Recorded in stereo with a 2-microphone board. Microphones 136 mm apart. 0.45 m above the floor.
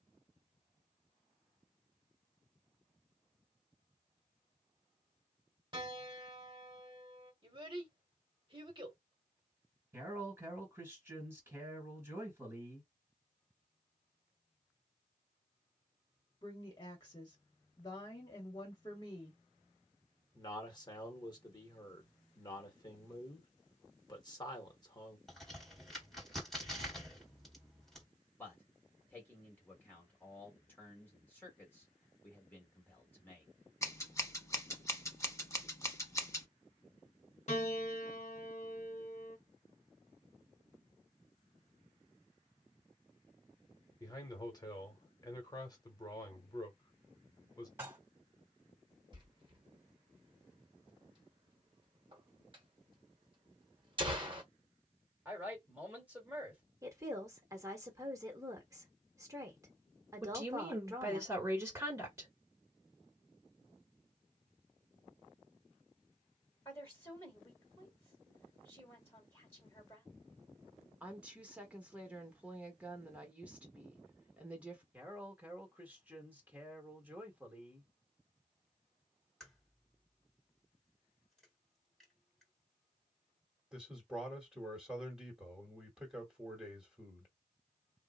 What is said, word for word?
You ready? Here we go. Carol, carol, Christians, carol joyfully. Bring the axes, thine and one for me. Not a sound was to be heard, not a thing moved, but silence hung. But, taking into account all the turns and circuits we had been compelled to make. Behind the hotel, and across the brawling brook, was I write moments of mirth. It feels, as I suppose it looks, straight. A what do you mean by this outrageous conduct? Are there so many weak points? She went on, catching her breath. I'm two seconds later and pulling a gun than I used to be, and the diff- Carol, carol, Christians, carol joyfully. This has brought us to our southern depot, and we pick up four days' food.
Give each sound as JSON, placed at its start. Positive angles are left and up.
{"t": 5.7, "sound": "a piano", "side_deg": -30, "distance_m": 1.3}
{"t": 7.4, "sound": "a child speaking", "side_deg": -35, "distance_m": 1.1}
{"t": 9.9, "sound": "a man speaking", "side_deg": -20, "distance_m": 2.0}
{"t": 16.4, "sound": "a woman speaking", "side_deg": 35, "distance_m": 1.1}
{"t": 20.4, "sound": "a man speaking", "side_deg": 30, "distance_m": 1.0}
{"t": 25.3, "sound": "a crack", "side_deg": 0, "distance_m": 1.8}
{"t": 28.4, "sound": "a man speaking", "side_deg": 15, "distance_m": 1.3}
{"t": 33.8, "sound": "scissors", "side_deg": 20, "distance_m": 0.7}
{"t": 37.5, "sound": "a piano", "side_deg": 60, "distance_m": 0.9}
{"t": 44.0, "sound": "a man speaking", "side_deg": 30, "distance_m": 1.0}
{"t": 47.8, "sound": "dishes clattering", "side_deg": -15, "distance_m": 1.6}
{"t": 49.1, "sound": "a door slam", "side_deg": -35, "distance_m": 0.9}
{"t": 55.2, "sound": "a man speaking", "side_deg": -10, "distance_m": 1.7}
{"t": 56.8, "sound": "a woman speaking", "side_deg": -25, "distance_m": 1.1}
{"t": 60.2, "sound": "a woman speaking", "side_deg": -25, "distance_m": 1.6}
{"t": 66.7, "sound": "a woman speaking", "side_deg": 20, "distance_m": 1.7}
{"t": 71.0, "sound": "a woman speaking", "side_deg": -10, "distance_m": 1.0}
{"t": 74.9, "sound": "a man speaking", "side_deg": -15, "distance_m": 1.3}
{"t": 79.4, "sound": "a crack", "side_deg": 0, "distance_m": 1.4}
{"t": 83.7, "sound": "a man speaking", "side_deg": -5, "distance_m": 1.4}